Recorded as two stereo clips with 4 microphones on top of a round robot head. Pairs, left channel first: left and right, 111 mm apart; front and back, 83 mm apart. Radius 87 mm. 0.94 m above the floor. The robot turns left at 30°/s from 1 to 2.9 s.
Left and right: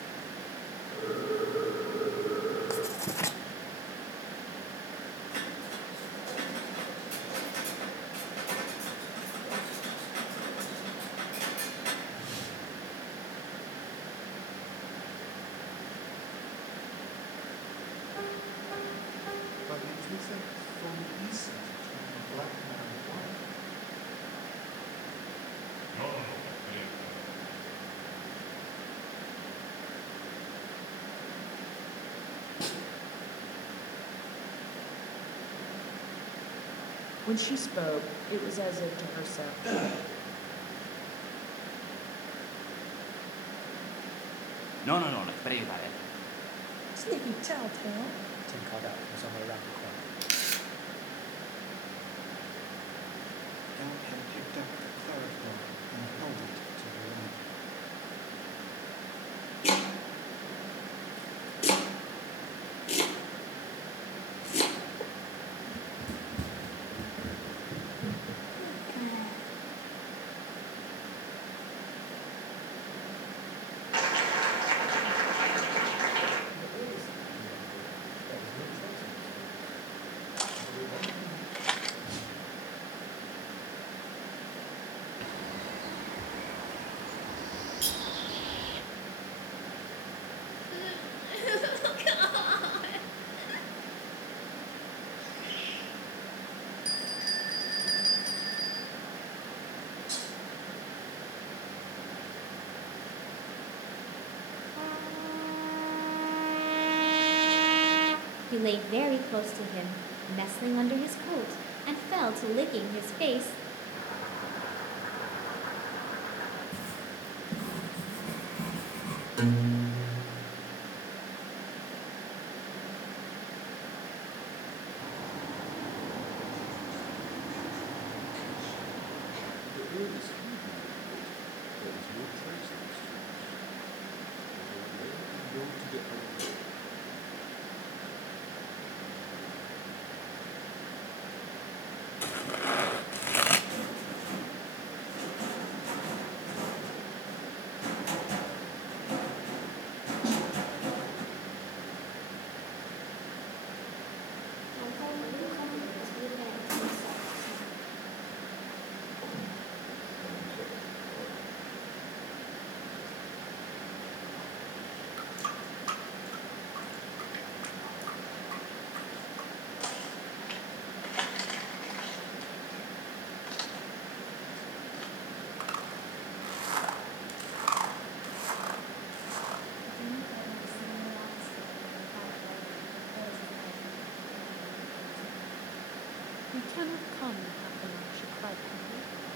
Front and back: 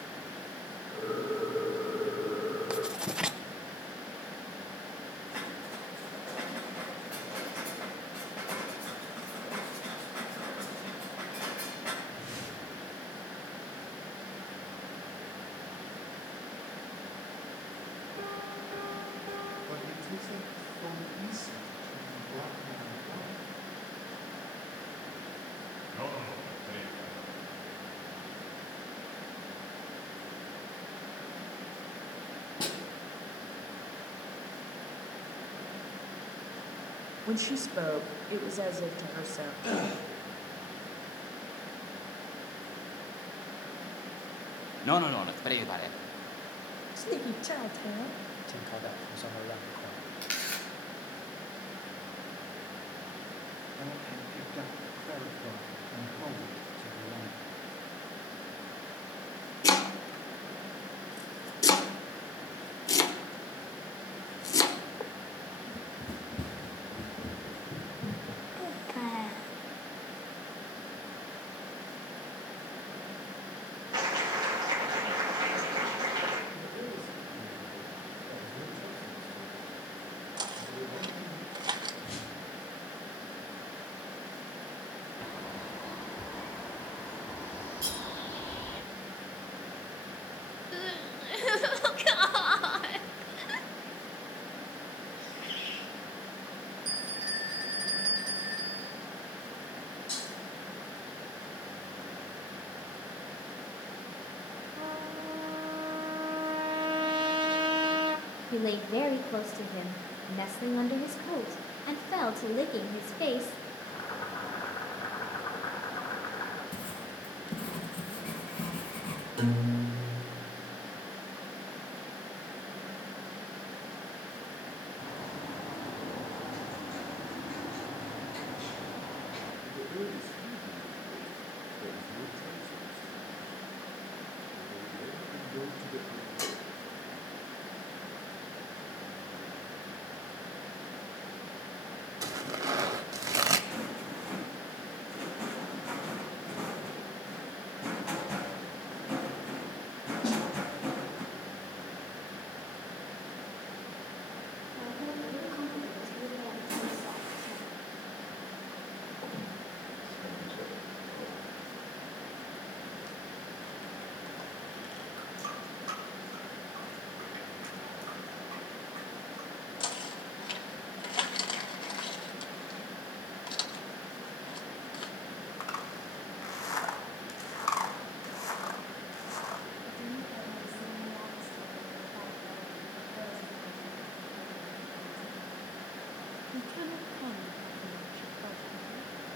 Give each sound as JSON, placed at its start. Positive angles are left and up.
{"t": 2.7, "sound": "writing", "azimuth_deg": 115, "distance_m": 0.9}
{"t": 5.3, "sound": "dishes clattering", "azimuth_deg": -100, "distance_m": 4.0}
{"t": 12.0, "sound": "a whoosh", "azimuth_deg": -100, "distance_m": 5.0}
{"t": 18.1, "sound": "a piano", "azimuth_deg": -150, "distance_m": 3.5}
{"t": 19.7, "sound": "a man speaking", "azimuth_deg": -130, "distance_m": 4.5}
{"t": 25.9, "sound": "a man speaking", "azimuth_deg": -100, "distance_m": 5.0}
{"t": 32.6, "sound": "a snare drum", "azimuth_deg": 30, "distance_m": 2.5}
{"t": 37.3, "sound": "a woman speaking", "azimuth_deg": 140, "distance_m": 1.3}
{"t": 39.6, "sound": "a gasp", "azimuth_deg": 25, "distance_m": 3.0}
{"t": 44.8, "sound": "a man speaking", "azimuth_deg": 25, "distance_m": 0.8}
{"t": 47.0, "sound": "a man speaking", "azimuth_deg": -30, "distance_m": 1.0}
{"t": 50.2, "sound": "a camera shutter", "azimuth_deg": -80, "distance_m": 1.6}
{"t": 53.8, "sound": "a man speaking", "azimuth_deg": -100, "distance_m": 1.6}
{"t": 59.6, "sound": "chopping", "azimuth_deg": 40, "distance_m": 1.0}
{"t": 65.7, "sound": "running footsteps", "azimuth_deg": -70, "distance_m": 1.4}
{"t": 68.6, "sound": "a child speaking", "azimuth_deg": 85, "distance_m": 0.8}
{"t": 73.9, "sound": "a clap", "azimuth_deg": -135, "distance_m": 3.5}
{"t": 76.5, "sound": "a man speaking", "azimuth_deg": -145, "distance_m": 4.5}
{"t": 80.4, "sound": "knocking", "azimuth_deg": 170, "distance_m": 0.9}
{"t": 82.0, "sound": "a whoosh", "azimuth_deg": -30, "distance_m": 2.5}
{"t": 85.2, "sound": "a bird", "azimuth_deg": -75, "distance_m": 0.9}
{"t": 87.8, "sound": "cutlery clinking", "azimuth_deg": -115, "distance_m": 4.5}
{"t": 90.7, "sound": "crying", "azimuth_deg": 80, "distance_m": 0.8}
{"t": 95.2, "sound": "a bird", "azimuth_deg": -15, "distance_m": 6.5}
{"t": 96.8, "sound": "a bell", "azimuth_deg": -135, "distance_m": 4.5}
{"t": 100.1, "sound": "breaking glass", "azimuth_deg": -25, "distance_m": 7.0}
{"t": 104.8, "sound": "a trumpet", "azimuth_deg": -125, "distance_m": 0.7}
{"t": 108.5, "sound": "a woman speaking", "azimuth_deg": -50, "distance_m": 1.1}
{"t": 113.8, "sound": "boiling", "azimuth_deg": 35, "distance_m": 2.5}
{"t": 116.7, "sound": "writing", "azimuth_deg": 15, "distance_m": 2.5}
{"t": 119.4, "sound": "a guitar", "azimuth_deg": -145, "distance_m": 2.5}
{"t": 125.0, "sound": "a bird", "azimuth_deg": -25, "distance_m": 4.0}
{"t": 129.6, "sound": "a man speaking", "azimuth_deg": -125, "distance_m": 1.5}
{"t": 136.4, "sound": "dishes clattering", "azimuth_deg": 50, "distance_m": 1.3}
{"t": 142.2, "sound": "tearing paper", "azimuth_deg": 155, "distance_m": 0.5}
{"t": 143.7, "sound": "a rattle", "azimuth_deg": -95, "distance_m": 4.0}
{"t": 150.2, "sound": "a snare drum", "azimuth_deg": -30, "distance_m": 5.0}
{"t": 154.8, "sound": "a woman speaking", "azimuth_deg": -105, "distance_m": 7.0}
{"t": 156.7, "sound": "a splash", "azimuth_deg": -150, "distance_m": 3.0}
{"t": 159.2, "sound": "a squeak", "azimuth_deg": 5, "distance_m": 2.5}
{"t": 165.2, "sound": "a running tap", "azimuth_deg": -135, "distance_m": 2.0}
{"t": 169.8, "sound": "knocking", "azimuth_deg": 10, "distance_m": 1.1}
{"t": 175.6, "sound": "a zipper", "azimuth_deg": -50, "distance_m": 1.0}
{"t": 179.9, "sound": "a woman speaking", "azimuth_deg": -105, "distance_m": 6.0}
{"t": 186.5, "sound": "a woman speaking", "azimuth_deg": -145, "distance_m": 0.6}